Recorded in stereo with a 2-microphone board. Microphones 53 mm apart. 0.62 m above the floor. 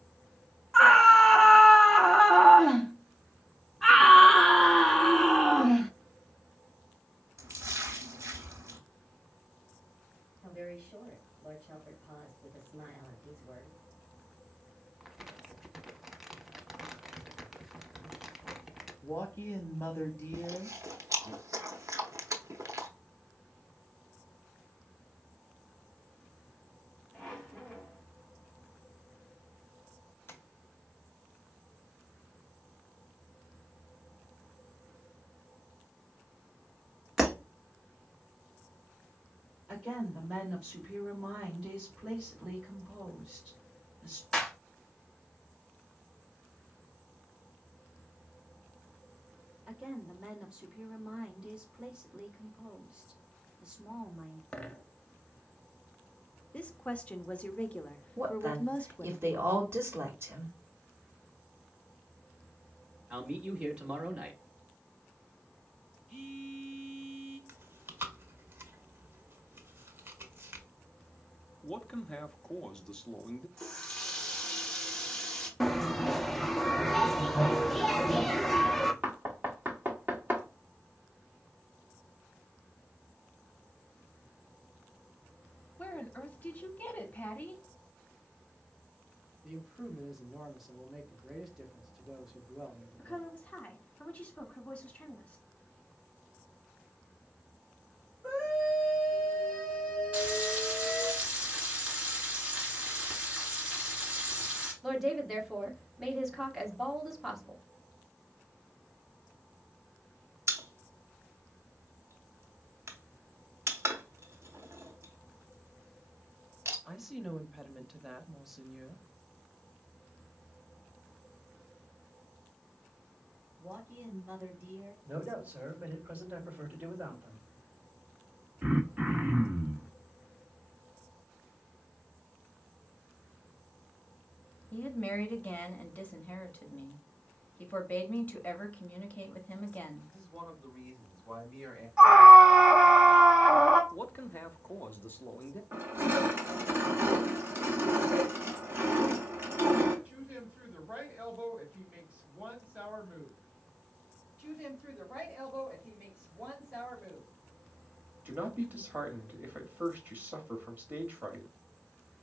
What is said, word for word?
Ah! Ah! How very short. Lord Shelford paused with a smile at these words. Walk in, mother dear. Again, the man of superior mind is placidly composed. Again, the man of superior mind is placidly composed. The small mind. This question was irregular. What for then, most women, if they all disliked him? I'll meet you here tomorrow night. What can have caused the slowing down? Where on earth did you get it, Patty? The improvement is enormous and will make the greatest difference to those who dwell near the Her color was high, but when she spoke, her voice was tremulous. Lord David, therefore, made his cock as bald as possible. I see no impediment to that, Monseigneur. Walk in, mother dear. No doubt, sir, but at present I prefer to do without them. He had married again and disinherited me. He forbade me to ever communicate with him again. This is one of the reasons why mere... What can have caused the slowing down? Shoot him through the right elbow if he makes one sour move. Shoot him through the right elbow if he makes one sour move. Do not be disheartened if at first you suffer from stage fright.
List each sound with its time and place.
0.7 s a scream: 5° left (ahead or behind), 0.5 m
7.4 s a splash: 70° right (ahead or behind), 0.9 m
10.4 s a woman speaking: centre (ahead or behind), 3 m
15.0 s crumpling: 5° right (ahead or behind), 0.6 m
19.0 s a man speaking: 40° left (ahead or behind), 0.9 m
20.3 s chewing: 80° right, 0.6 m
27.1 s a squeak: 5° left (ahead or behind), 1.9 m
30.3 s tapping: 50° left (ahead or behind), 0.7 m
37.2 s breaking glass: 10° right (ahead or behind), 1.5 m
39.7 s a woman speaking: 5° right (ahead or behind), 2.5 m
44.3 s a clap: 10° left (ahead or behind), 1.6 m
49.7 s a woman speaking: 20° right (ahead or behind), 1.3 m
54.5 s a dropped coin: 20° left (ahead or behind), 0.6 m
56.5 s a woman speaking: 25° left (ahead or behind), 0.6 m
58.2 s a woman speaking: 55° right (ahead or behind), 1.3 m
63.1 s a man speaking: 20° right (ahead or behind), 1.3 m
66.1 s a phone buzzing: centre (ahead or behind), 3 m
67.5 s chewing: 50° right (ahead or behind), 0.7 m
71.6 s a man speaking: 15° left (ahead or behind), 0.6 m
73.6 s a running tap: 15° left (ahead or behind), 0.9 m
75.6 s a bell: centre (ahead or behind), 0.6 m
79.0 s knocking: 40° right (ahead or behind), 1.3 m
85.8 s a woman speaking: 30° left (ahead or behind), 1.0 m
89.4 s a man speaking: 5° right (ahead or behind), 1.0 m
93.0 s a woman speaking: 25° left (ahead or behind), 1.2 m
98.2 s a scream: 20° right (ahead or behind), 2.5 m
100.1 s frying: 25° right (ahead or behind), 1.7 m
104.8 s a woman speaking: 5° right (ahead or behind), 1.2 m
110.5 s a pop: 60° right (ahead or behind), 1.0 m
116.8 s a woman speaking: 5° right (ahead or behind), 0.6 m
123.6 s a man speaking: 25° right (ahead or behind), 1.4 m
125.0 s a man speaking: 25° right (ahead or behind), 1.9 m
128.6 s throat clearing: 35° right (ahead or behind), 1.1 m
134.7 s a woman speaking: 30° left (ahead or behind), 0.9 m
140.1 s a man speaking: 5° left (ahead or behind), 2.5 m
142.0 s a scream: 20° right (ahead or behind), 1.0 m
143.9 s a man speaking: 40° left (ahead or behind), 0.7 m
145.7 s crushing: 45° right (ahead or behind), 1.0 m
150.1 s a woman speaking: 25° right (ahead or behind), 2.5 m
154.4 s a woman speaking: 20° right (ahead or behind), 3 m
158.2 s a man speaking: 40° right (ahead or behind), 1.3 m